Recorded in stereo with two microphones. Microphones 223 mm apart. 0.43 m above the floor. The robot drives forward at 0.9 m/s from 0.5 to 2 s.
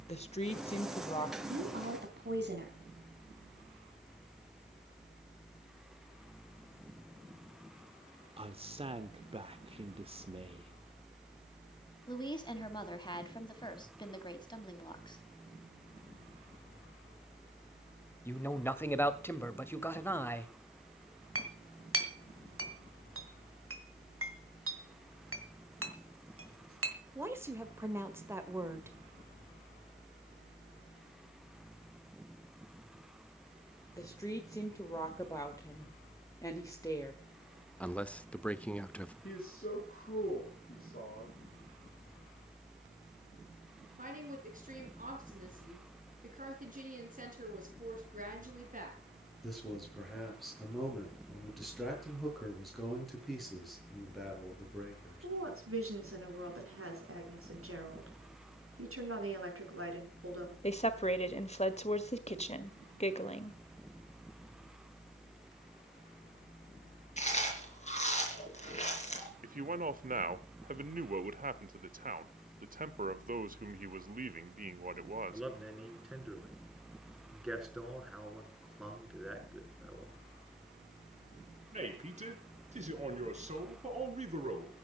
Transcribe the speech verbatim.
The street seems to block. You are a poisoner. I sank back in dismay. Louise and her mother had, from the first, been the great stumbling blocks. You know nothing about timber, but you got an eye. Twice you have pronounced that word. The street seemed to rock about him, and he stared. Unless the breaking out of... He is so cruel, he sobbed. Fighting with extreme obstinacy, the Carthaginian center was forced gradually back. This was perhaps the moment when the distracting hooker was going to pieces in the Battle of the Breakers. What's visions in a world that has Agnes and Gerald? He turned on the electric light and pulled up. They separated and fled towards the kitchen, giggling. If you went off now, heaven knew what would happen to the town, the temper of those whom he was leaving being what it was. Loved Nanny tenderly. Gaston Halman clung to that good fellow. Hey, Peter, 'tis on your soul, but Henri the road.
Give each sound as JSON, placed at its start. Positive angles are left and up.
{"t": 0.1, "sound": "a woman speaking", "side_deg": 30, "distance_m": 1.3}
{"t": 1.4, "sound": "a woman speaking", "side_deg": -45, "distance_m": 4.5}
{"t": 8.4, "sound": "a man speaking", "side_deg": -25, "distance_m": 1.0}
{"t": 12.1, "sound": "a woman speaking", "side_deg": 20, "distance_m": 2.5}
{"t": 18.2, "sound": "a man speaking", "side_deg": 10, "distance_m": 1.6}
{"t": 21.4, "sound": "a clink", "side_deg": -75, "distance_m": 2.5}
{"t": 27.1, "sound": "a woman speaking", "side_deg": -10, "distance_m": 1.7}
{"t": 34.0, "sound": "a woman speaking", "side_deg": 15, "distance_m": 1.8}
{"t": 37.8, "sound": "a man speaking", "side_deg": 5, "distance_m": 0.8}
{"t": 39.2, "sound": "a man speaking", "side_deg": 40, "distance_m": 5.5}
{"t": 44.0, "sound": "a woman speaking", "side_deg": -35, "distance_m": 4.5}
{"t": 49.4, "sound": "a man speaking", "side_deg": 0, "distance_m": 8.0}
{"t": 55.2, "sound": "a woman speaking", "side_deg": -75, "distance_m": 5.5}
{"t": 60.6, "sound": "a woman speaking", "side_deg": 30, "distance_m": 1.8}
{"t": 67.2, "sound": "chewing", "side_deg": 30, "distance_m": 5.5}
{"t": 69.4, "sound": "a man speaking", "side_deg": -40, "distance_m": 1.0}
{"t": 75.3, "sound": "a man speaking", "side_deg": -5, "distance_m": 5.0}
{"t": 81.7, "sound": "a man speaking", "side_deg": -30, "distance_m": 4.5}